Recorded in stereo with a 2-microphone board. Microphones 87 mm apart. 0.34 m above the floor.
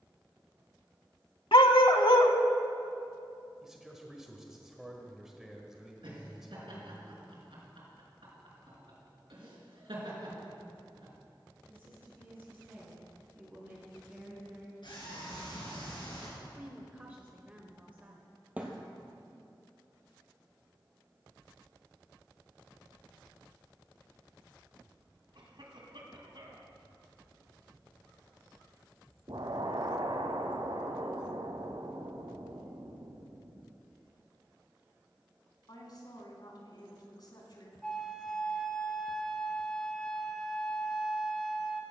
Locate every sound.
1.5 s a dog barking: 70° left (ahead or behind), 0.8 m
3.6 s a man speaking: 5° right (ahead or behind), 1.5 m
6.0 s laughter: 75° right (ahead or behind), 4.5 m
11.7 s a woman speaking: 20° right (ahead or behind), 4.5 m
14.8 s a scream: 70° left (ahead or behind), 4.5 m
16.4 s a woman speaking: 20° right (ahead or behind), 1.2 m
18.6 s a thud: 15° right (ahead or behind), 1.8 m
25.4 s a cough: 65° right (ahead or behind), 2.5 m
29.3 s an explosion: 70° right (ahead or behind), 1.0 m
35.7 s a woman speaking: 55° left (ahead or behind), 3 m
37.8 s a flute: 5° left (ahead or behind), 1.3 m